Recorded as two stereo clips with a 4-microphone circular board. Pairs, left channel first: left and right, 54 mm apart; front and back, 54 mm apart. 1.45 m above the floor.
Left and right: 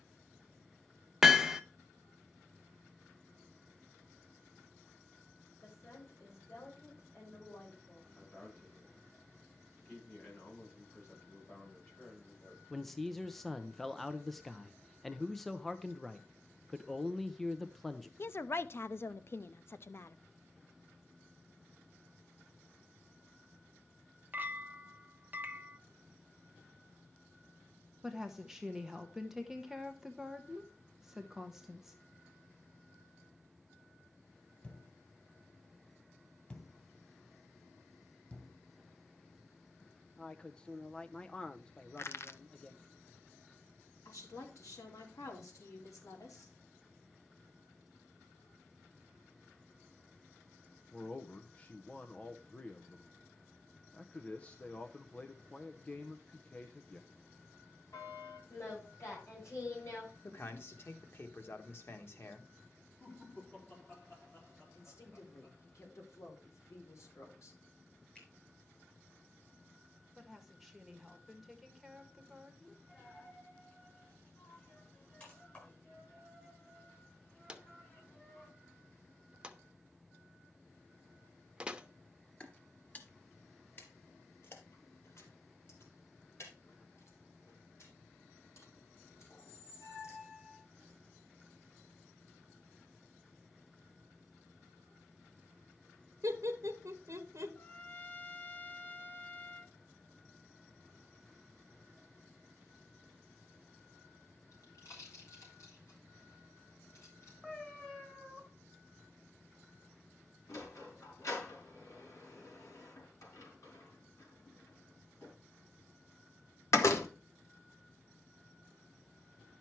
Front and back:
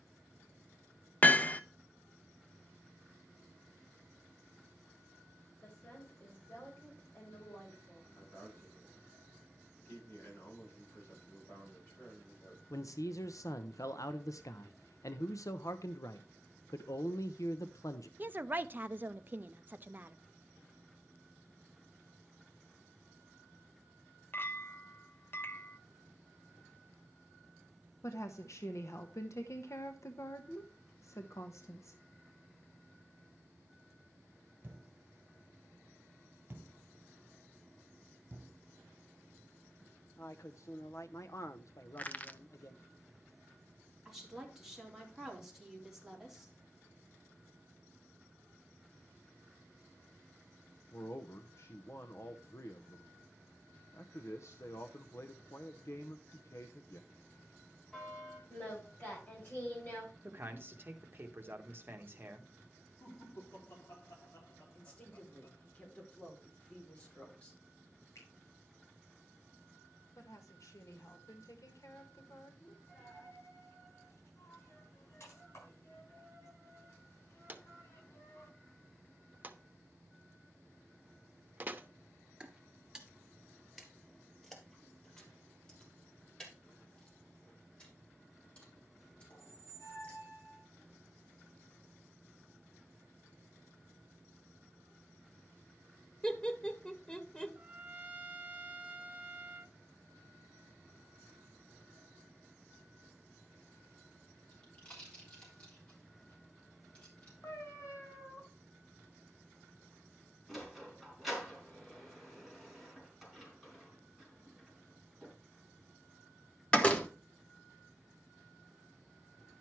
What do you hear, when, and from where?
1.2 s hammering: 15° right, 0.7 m
5.6 s a woman speaking: 55° left, 5.5 m
8.2 s a man speaking: 45° left, 9 m
12.7 s a man speaking: 5° left, 0.7 m
18.2 s a woman speaking: 130° left, 0.6 m
24.3 s a clink: 40° right, 0.7 m
28.0 s a woman speaking: 10° right, 0.8 m
34.6 s a thud: 150° left, 1.8 m
40.2 s a man speaking: 20° left, 0.8 m
42.0 s crushing: 60° left, 0.7 m
44.0 s a woman speaking: 95° left, 3.5 m
50.9 s a man speaking: 25° left, 0.7 m
57.1 s a bell: 90° left, 3 m
58.5 s singing: 55° left, 6 m
60.2 s a man speaking: 130° left, 1.5 m
63.0 s laughter: 35° left, 5 m
64.7 s a woman speaking: 65° left, 3.5 m
68.2 s a finger snap: 15° left, 5 m
70.2 s a woman speaking: straight ahead, 1.8 m
72.9 s a dropped coin: 35° left, 7.5 m
77.5 s a drawer: 150° right, 0.9 m
82.4 s footsteps: 130° left, 1.6 m; by 90.2 s 65° left, 5 m
89.3 s a squeak: 30° left, 8 m
96.2 s laughter: 80° right, 1.2 m
97.5 s a trumpet: 125° left, 1.0 m
104.5 s a pop: 65° left, 5.5 m
107.4 s a cat meowing: 20° left, 4 m
110.5 s a sliding door: 90° left, 4 m
116.7 s a door slam: 65° left, 1.3 m